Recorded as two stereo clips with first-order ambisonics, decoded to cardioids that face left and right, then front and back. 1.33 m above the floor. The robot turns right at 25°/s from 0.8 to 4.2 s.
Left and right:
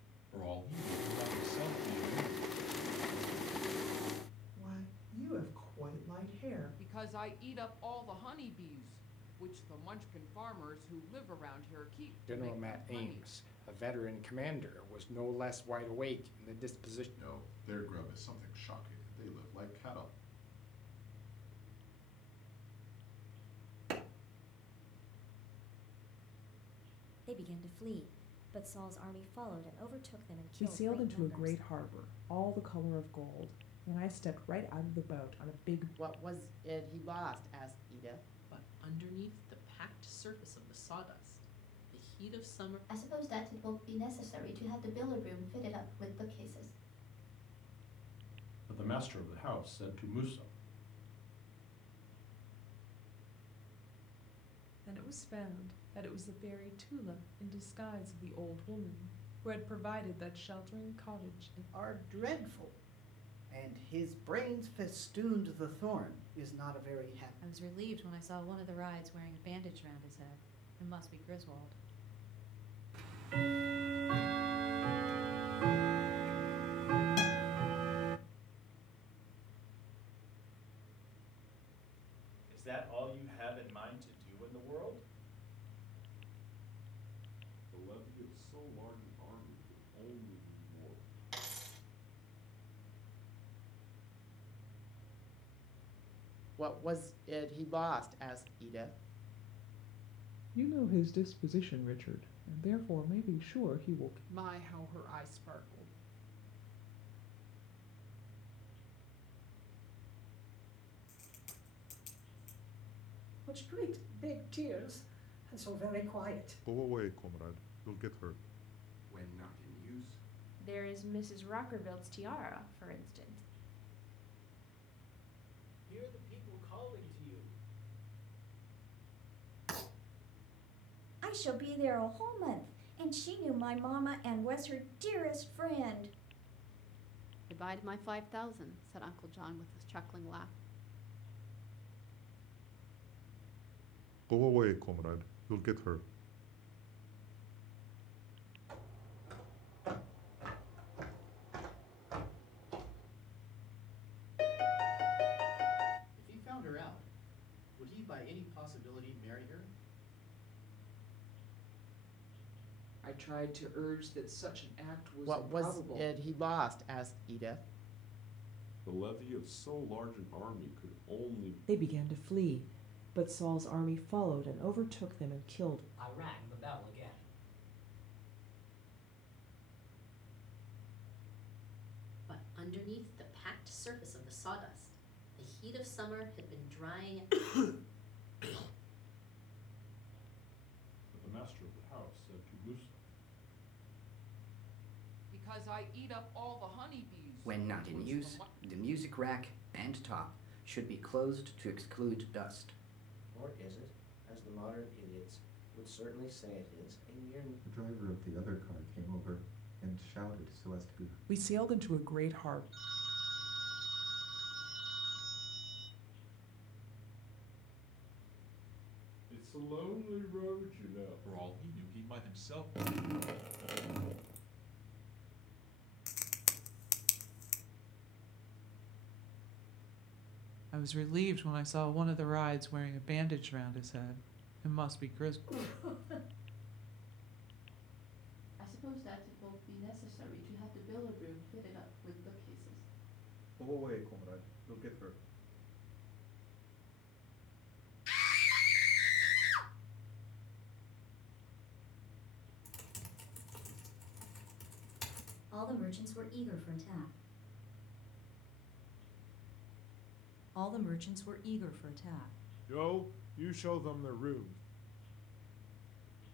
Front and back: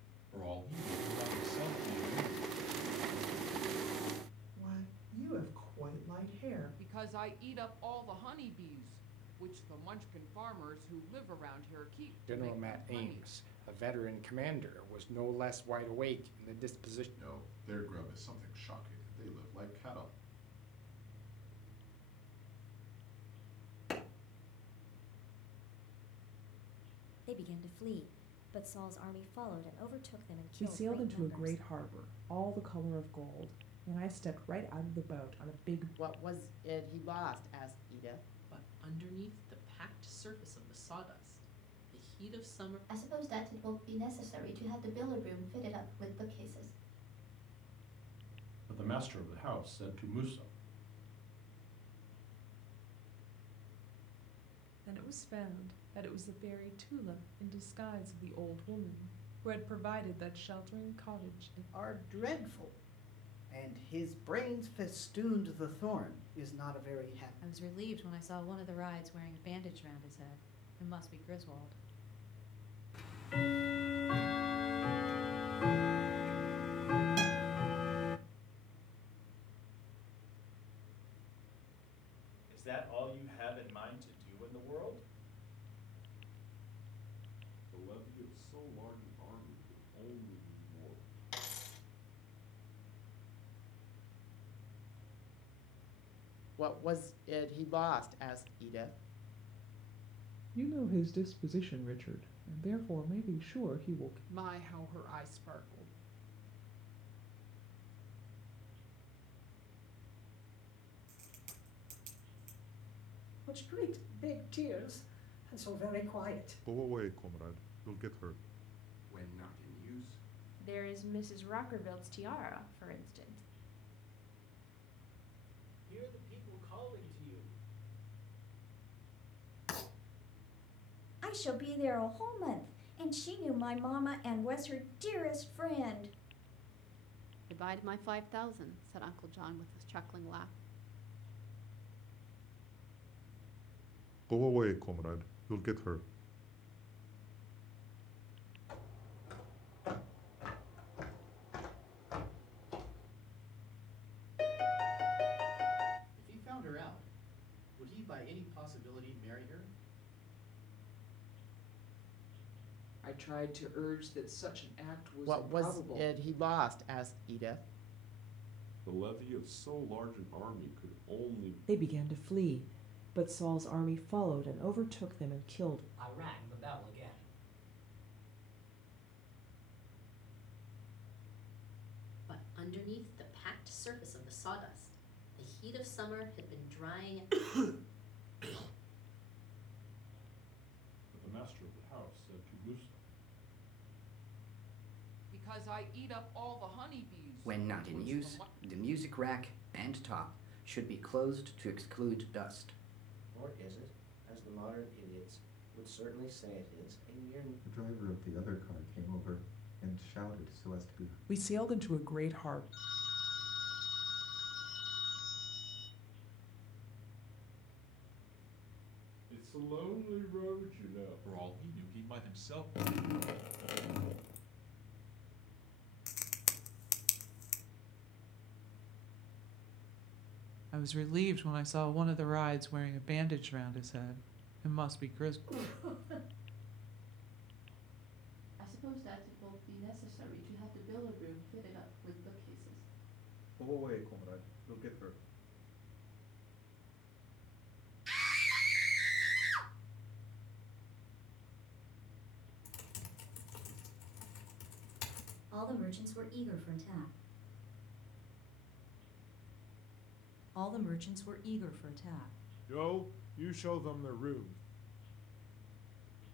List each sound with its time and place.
0.3 s a man speaking: 60° left, 6 m; by 2.6 s 105° left, 6 m
4.6 s a woman speaking: 175° right, 2.5 m
6.8 s a woman speaking: 160° left, 0.6 m
12.3 s a man speaking: 170° left, 1.0 m
17.2 s a man speaking: 105° left, 3 m
23.9 s a clap: 65° right, 2 m
27.3 s a woman speaking: 10° right, 0.9 m
30.6 s a woman speaking: 120° left, 0.5 m
36.0 s a woman speaking: 15° right, 0.7 m
38.5 s a woman speaking: 100° left, 1.7 m
42.9 s a woman speaking: 135° left, 6.5 m
48.7 s a man speaking: 135° left, 2.5 m
54.9 s a woman speaking: 175° right, 1.2 m
61.7 s a man speaking: 50° right, 1.6 m
67.4 s a woman speaking: 55° right, 1.2 m
72.9 s ticking: 60° right, 0.5 m
77.2 s a guitar: 125° left, 2.5 m
82.5 s a man speaking: 5° right, 3.5 m
87.7 s a man speaking: 35° right, 2.5 m
91.3 s a dropped coin: 20° right, 3.5 m
96.6 s a woman speaking: 5° right, 0.8 m
100.5 s a woman speaking: 100° left, 0.5 m
104.3 s a woman speaking: 130° right, 1.1 m
111.1 s a crack: 160° left, 6.5 m
113.5 s a man speaking: 5° right, 3 m
116.7 s a man speaking: 125° left, 0.5 m
119.1 s a man speaking: 10° right, 3.5 m
120.6 s a woman speaking: 20° left, 1.2 m
125.9 s a man speaking: 150° left, 6.5 m
129.7 s writing: 35° right, 3 m
131.2 s a woman speaking: 70° right, 1.4 m
137.5 s a woman speaking: straight behind, 0.6 m
144.3 s a man speaking: 90° right, 0.5 m
148.7 s footsteps: 30° right, 4 m; by 153.1 s 60° right, 1.8 m
154.4 s a piano: 55° left, 0.6 m
156.2 s a man speaking: 135° left, 4.5 m
163.0 s a woman speaking: 40° right, 3.5 m
165.3 s a woman speaking: 150° right, 0.6 m
168.9 s a man speaking: 155° left, 1.3 m
171.7 s a woman speaking: 125° right, 0.5 m
176.0 s a man speaking: 140° left, 5 m
182.3 s a woman speaking: 5° right, 3.5 m
187.3 s a cough: 110° left, 1.3 m
191.1 s a man speaking: 160° left, 7 m
195.3 s a woman speaking: 130° right, 1.4 m
197.4 s a man speaking: 135° right, 1.3 m
203.3 s a man speaking: 165° left, 2.5 m
207.6 s a man speaking: 30° right, 4 m
211.3 s a woman speaking: 70° right, 0.8 m
212.7 s a phone ringing: 25° right, 3.5 m
219.3 s a man speaking: 170° left, 2 m
221.2 s a man speaking: 145° right, 1.2 m
222.8 s dripping: 15° right, 0.9 m
226.1 s a crack: 45° left, 0.7 m
230.7 s a woman speaking: 135° right, 0.7 m
235.5 s a giggle: 145° left, 2.5 m
238.6 s a woman speaking: 160° left, 3 m
243.6 s a man speaking: straight ahead, 2.5 m
248.1 s a scream: 100° left, 0.6 m
252.7 s typing on a keyboard: 10° left, 2.5 m
255.5 s a woman speaking: 170° left, 4.5 m
260.6 s a woman speaking: 45° left, 1.1 m
262.7 s a man speaking: 50° left, 0.5 m